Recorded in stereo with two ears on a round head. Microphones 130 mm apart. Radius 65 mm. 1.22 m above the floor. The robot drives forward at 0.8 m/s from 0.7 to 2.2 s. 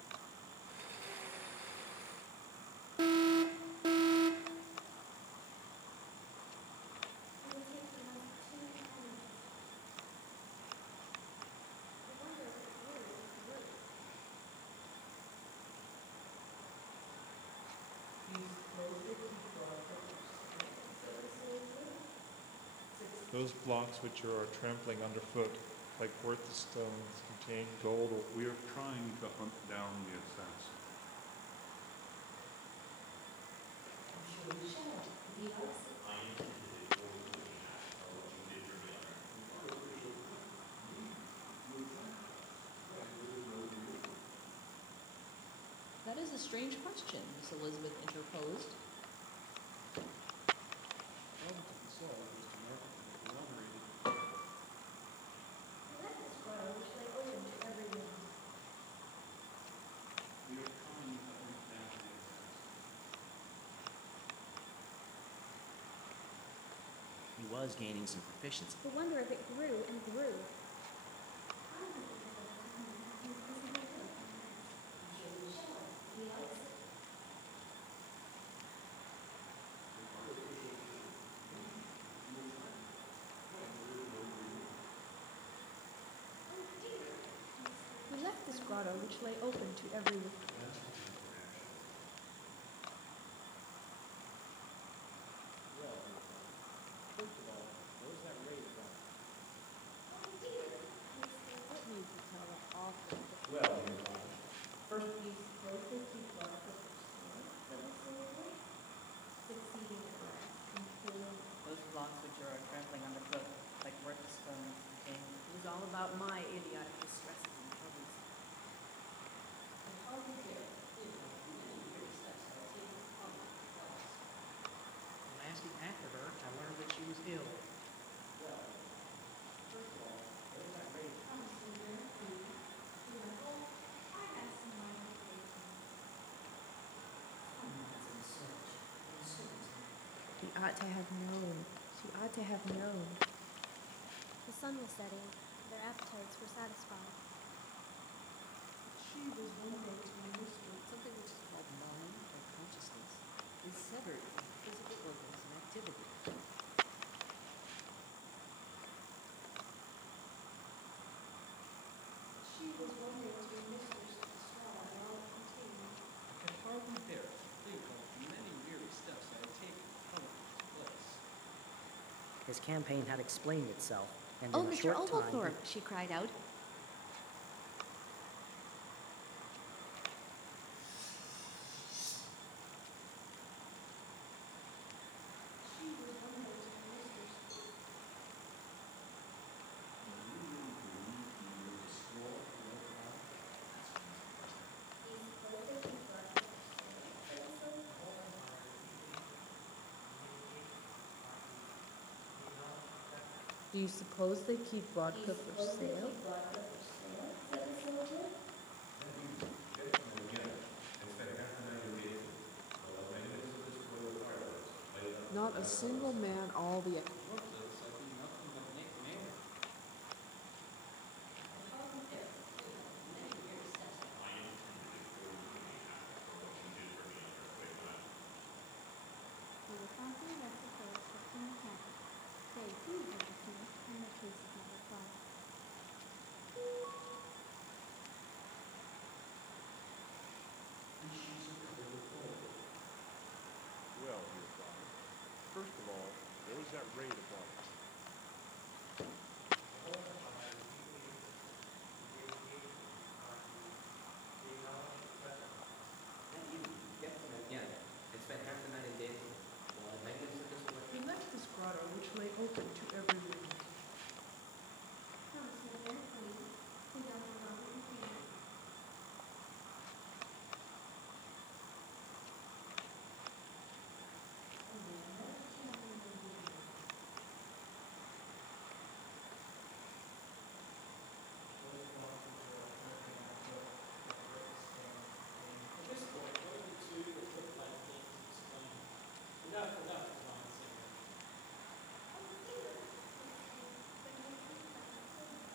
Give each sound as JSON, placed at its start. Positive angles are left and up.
{"t": 3.0, "sound": "an alarm", "side_deg": -30, "distance_m": 0.8}
{"t": 7.4, "sound": "a woman speaking", "side_deg": 15, "distance_m": 4.5}
{"t": 12.1, "sound": "a woman speaking", "side_deg": -25, "distance_m": 2.5}
{"t": 18.3, "sound": "a woman speaking", "side_deg": 80, "distance_m": 8.0}
{"t": 23.3, "sound": "a man speaking", "side_deg": -45, "distance_m": 0.7}
{"t": 28.3, "sound": "a man speaking", "side_deg": 10, "distance_m": 1.1}
{"t": 34.1, "sound": "a woman speaking", "side_deg": -45, "distance_m": 6.0}
{"t": 36.0, "sound": "a man speaking", "side_deg": -35, "distance_m": 9.0}
{"t": 39.3, "sound": "a man speaking", "side_deg": 65, "distance_m": 4.0}
{"t": 46.0, "sound": "a woman speaking", "side_deg": 30, "distance_m": 1.0}
{"t": 51.4, "sound": "a man speaking", "side_deg": -65, "distance_m": 1.1}
{"t": 54.0, "sound": "a piano", "side_deg": 30, "distance_m": 1.1}
{"t": 55.9, "sound": "a woman speaking", "side_deg": 10, "distance_m": 6.0}
{"t": 60.4, "sound": "a man speaking", "side_deg": -5, "distance_m": 7.5}
{"t": 67.4, "sound": "a man speaking", "side_deg": 5, "distance_m": 0.8}
{"t": 68.8, "sound": "a woman speaking", "side_deg": 70, "distance_m": 0.5}
{"t": 71.7, "sound": "a woman speaking", "side_deg": 5, "distance_m": 8.5}
{"t": 74.9, "sound": "a woman speaking", "side_deg": 20, "distance_m": 5.5}
{"t": 79.9, "sound": "a man speaking", "side_deg": -20, "distance_m": 8.5}
{"t": 86.5, "sound": "a woman speaking", "side_deg": 70, "distance_m": 3.5}
{"t": 88.1, "sound": "a woman speaking", "side_deg": -30, "distance_m": 1.0}
{"t": 90.4, "sound": "a man speaking", "side_deg": 85, "distance_m": 4.0}
{"t": 95.7, "sound": "a man speaking", "side_deg": 30, "distance_m": 1.0}
{"t": 100.1, "sound": "a woman speaking", "side_deg": 70, "distance_m": 8.5}
{"t": 101.7, "sound": "a woman speaking", "side_deg": 35, "distance_m": 0.6}
{"t": 103.5, "sound": "a man speaking", "side_deg": 0, "distance_m": 5.0}
{"t": 105.2, "sound": "a woman speaking", "side_deg": -5, "distance_m": 2.0}
{"t": 111.7, "sound": "a man speaking", "side_deg": 15, "distance_m": 1.5}
{"t": 115.5, "sound": "a woman speaking", "side_deg": 10, "distance_m": 1.4}
{"t": 119.7, "sound": "a man speaking", "side_deg": 30, "distance_m": 4.0}
{"t": 125.3, "sound": "a man speaking", "side_deg": 5, "distance_m": 1.2}
{"t": 128.3, "sound": "a man speaking", "side_deg": -15, "distance_m": 6.0}
{"t": 131.3, "sound": "a woman speaking", "side_deg": -50, "distance_m": 8.0}
{"t": 133.4, "sound": "a woman speaking", "side_deg": 20, "distance_m": 6.5}
{"t": 137.4, "sound": "a woman speaking", "side_deg": 40, "distance_m": 5.0}
{"t": 140.4, "sound": "a woman speaking", "side_deg": 65, "distance_m": 0.7}
{"t": 144.5, "sound": "a woman speaking", "side_deg": 25, "distance_m": 0.5}
{"t": 148.9, "sound": "a woman speaking", "side_deg": 60, "distance_m": 1.6}
{"t": 150.9, "sound": "a man speaking", "side_deg": 60, "distance_m": 1.0}
{"t": 162.3, "sound": "a woman speaking", "side_deg": -65, "distance_m": 3.5}
{"t": 166.3, "sound": "a man speaking", "side_deg": -70, "distance_m": 1.4}
{"t": 172.5, "sound": "a man speaking", "side_deg": -75, "distance_m": 0.5}
{"t": 174.5, "sound": "a woman speaking", "side_deg": -5, "distance_m": 0.6}
{"t": 180.7, "sound": "cutlery clinking", "side_deg": 55, "distance_m": 6.0}
{"t": 185.5, "sound": "a woman speaking", "side_deg": 80, "distance_m": 3.5}
{"t": 187.5, "sound": "a cowbell", "side_deg": 25, "distance_m": 3.5}
{"t": 190.0, "sound": "a man speaking", "side_deg": 35, "distance_m": 4.5}
{"t": 195.0, "sound": "a woman speaking", "side_deg": -90, "distance_m": 4.0}
{"t": 197.9, "sound": "a man speaking", "side_deg": 30, "distance_m": 6.5}
{"t": 203.7, "sound": "a woman speaking", "side_deg": 25, "distance_m": 0.6}
{"t": 205.1, "sound": "a woman speaking", "side_deg": 50, "distance_m": 8.0}
{"t": 209.0, "sound": "a man speaking", "side_deg": 75, "distance_m": 9.5}
{"t": 215.3, "sound": "a woman speaking", "side_deg": 30, "distance_m": 0.5}
{"t": 217.1, "sound": "a man speaking", "side_deg": 40, "distance_m": 2.5}
{"t": 221.4, "sound": "a man speaking", "side_deg": -45, "distance_m": 6.5}
{"t": 224.2, "sound": "a man speaking", "side_deg": 80, "distance_m": 5.5}
{"t": 229.7, "sound": "a woman speaking", "side_deg": 30, "distance_m": 0.8}
{"t": 236.6, "sound": "an alarm", "side_deg": -15, "distance_m": 1.9}
{"t": 241.0, "sound": "a man speaking", "side_deg": -15, "distance_m": 5.5}
{"t": 243.9, "sound": "a man speaking", "side_deg": 5, "distance_m": 0.8}
{"t": 249.7, "sound": "a man speaking", "side_deg": 20, "distance_m": 9.5}
{"t": 256.3, "sound": "a man speaking", "side_deg": 5, "distance_m": 4.5}
{"t": 260.9, "sound": "a woman speaking", "side_deg": -75, "distance_m": 1.6}
{"t": 265.3, "sound": "a woman speaking", "side_deg": 65, "distance_m": 2.5}
{"t": 268.0, "sound": "a drawer", "side_deg": -25, "distance_m": 3.0}
{"t": 274.7, "sound": "a woman speaking", "side_deg": -35, "distance_m": 8.0}
{"t": 281.6, "sound": "a man speaking", "side_deg": 70, "distance_m": 5.5}
{"t": 285.8, "sound": "a man speaking", "side_deg": 40, "distance_m": 4.5}
{"t": 292.1, "sound": "a woman speaking", "side_deg": 10, "distance_m": 6.5}